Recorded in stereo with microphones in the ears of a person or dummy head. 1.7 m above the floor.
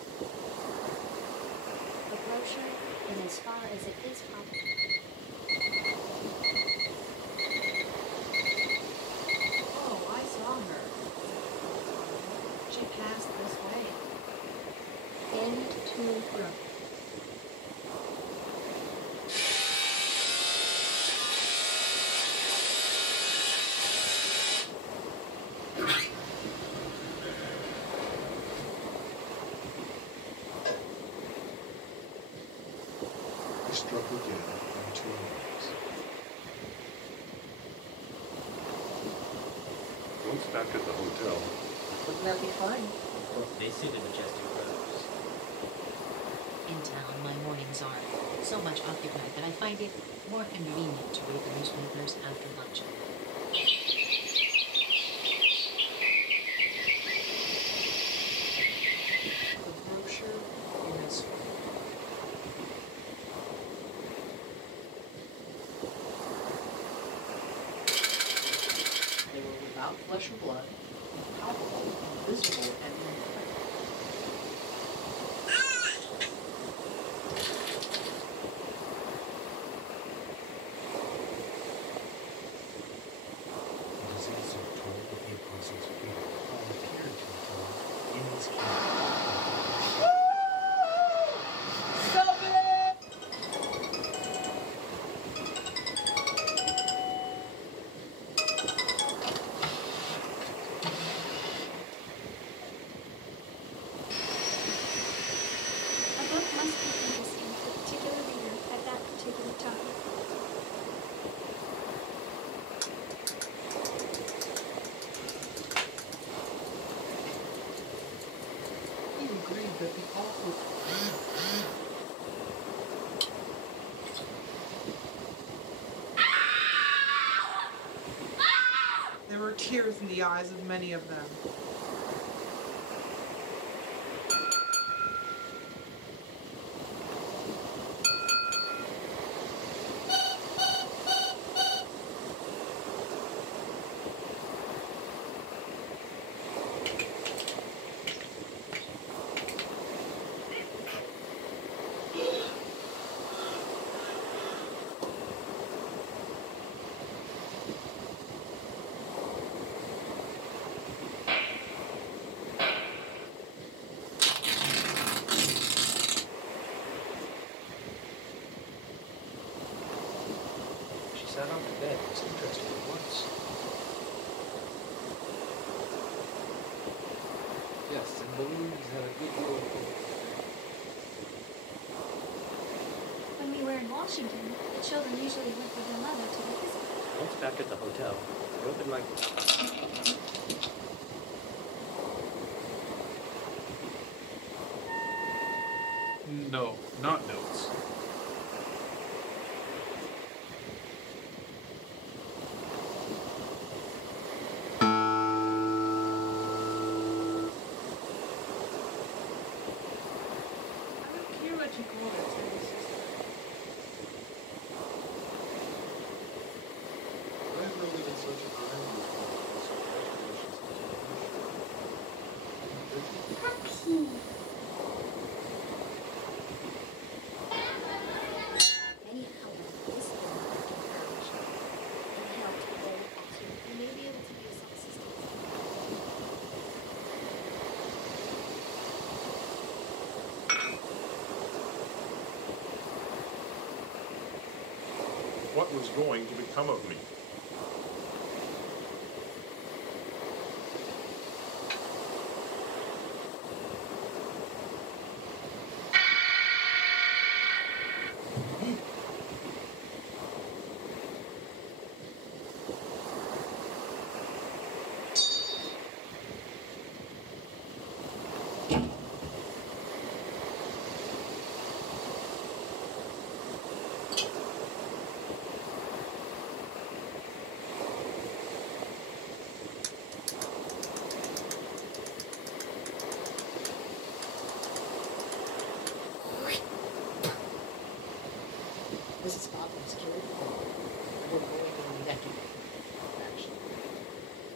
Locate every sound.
2.1 s a woman speaking: 25° right (ahead or behind), 1.1 m
4.5 s an alarm clock: 10° left (ahead or behind), 2.5 m
9.7 s a woman speaking: 70° right (ahead or behind), 1.1 m
15.3 s a woman speaking: 65° left (ahead or behind), 1.9 m
19.3 s hammering: 30° left (ahead or behind), 1.6 m
25.6 s a sliding door: 50° left (ahead or behind), 1.7 m
30.6 s a cowbell: 35° left (ahead or behind), 0.8 m
33.7 s a man speaking: 45° left (ahead or behind), 1.5 m
40.2 s a man speaking: 15° right (ahead or behind), 0.7 m
42.1 s a man speaking: 35° right (ahead or behind), 0.7 m
43.5 s a man speaking: 75° left (ahead or behind), 1.4 m
46.7 s a woman speaking: 30° right (ahead or behind), 0.7 m
53.5 s a bird: 25° left (ahead or behind), 1.9 m
59.6 s a woman speaking: 50° left (ahead or behind), 1.5 m
67.9 s a camera shutter: 5° right (ahead or behind), 1.7 m
69.3 s a man speaking: 10° left (ahead or behind), 1.8 m
72.4 s a camera shutter: 65° left (ahead or behind), 1.0 m
75.5 s a baby crying: 20° right (ahead or behind), 1.5 m
77.3 s crumpling: centre (ahead or behind), 2.5 m
84.0 s a man speaking: 15° left (ahead or behind), 2.5 m
88.6 s a shout: 15° left (ahead or behind), 1.0 m
93.0 s a ringtone: 40° left (ahead or behind), 1.3 m
99.2 s a drawer: 20° left (ahead or behind), 2.5 m
104.1 s sawing: 40° left (ahead or behind), 0.7 m
106.2 s a woman speaking: 30° right (ahead or behind), 0.6 m
112.8 s cutlery clinking: 15° right (ahead or behind), 0.8 m
115.2 s ticking: centre (ahead or behind), 1.4 m
119.2 s a woman speaking: 65° left (ahead or behind), 1.4 m
120.7 s a phone buzzing: 65° right (ahead or behind), 0.8 m
123.2 s chewing: 45° left (ahead or behind), 2.0 m
126.2 s a scream: 35° right (ahead or behind), 0.5 m
129.3 s a woman speaking: 75° right (ahead or behind), 1.0 m
134.3 s a clink: 20° right (ahead or behind), 0.6 m
140.1 s an alarm clock: 20° left (ahead or behind), 0.8 m
146.8 s a pop: 10° right (ahead or behind), 0.7 m
150.5 s a sneeze: 10° left (ahead or behind), 2.5 m
152.1 s breathing: 10° right (ahead or behind), 0.7 m
155.0 s a pop: 25° right (ahead or behind), 1.3 m
161.3 s a gunshot: 20° right (ahead or behind), 1.4 m
164.2 s tearing paper: 20° right (ahead or behind), 0.8 m
171.2 s a man speaking: centre (ahead or behind), 0.9 m
177.9 s a man speaking: 20° left (ahead or behind), 0.7 m
183.4 s a woman speaking: 15° right (ahead or behind), 1.6 m
187.2 s a man speaking: 5° right (ahead or behind), 0.6 m
189.2 s a rattle: 55° left (ahead or behind), 0.8 m
194.8 s a flute: 15° left (ahead or behind), 0.7 m
196.2 s a man speaking: centre (ahead or behind), 0.7 m
204.8 s a guitar: 70° left (ahead or behind), 1.0 m
211.0 s a woman speaking: 55° left (ahead or behind), 0.9 m
217.5 s a man speaking: 70° right (ahead or behind), 1.2 m
223.3 s a child speaking: 15° left (ahead or behind), 1.1 m
227.5 s a bell: 20° left (ahead or behind), 0.9 m
229.0 s a woman speaking: 45° left (ahead or behind), 0.7 m
233.7 s a woman speaking: 35° left (ahead or behind), 1.0 m
240.5 s dishes clattering: 10° right (ahead or behind), 1.4 m
245.5 s a man speaking: 65° right (ahead or behind), 0.6 m
251.7 s a snare drum: 10° left (ahead or behind), 2 m
255.9 s an alarm: 65° right (ahead or behind), 0.6 m
258.4 s breathing: 10° left (ahead or behind), 0.7 m
265.1 s a bell: 30° left (ahead or behind), 1.3 m
268.7 s a thud: 35° right (ahead or behind), 1.3 m
274.1 s a clink: 25° right (ahead or behind), 1.3 m
279.8 s cutlery clinking: 55° right (ahead or behind), 1.4 m
286.2 s throat clearing: 20° left (ahead or behind), 2.5 m
289.2 s a man speaking: 30° left (ahead or behind), 0.8 m